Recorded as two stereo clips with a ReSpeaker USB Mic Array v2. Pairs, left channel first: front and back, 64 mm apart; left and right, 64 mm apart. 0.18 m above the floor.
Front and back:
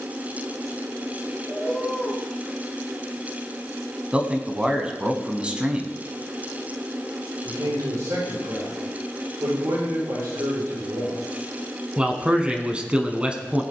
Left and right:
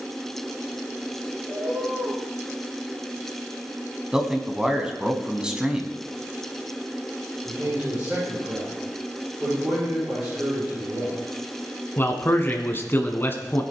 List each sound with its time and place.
1.5 s a bird: 60° right, 4 m
4.1 s a man speaking: 145° right, 1.1 m
7.5 s a man speaking: 155° right, 6 m
12.0 s a man speaking: 115° left, 1.2 m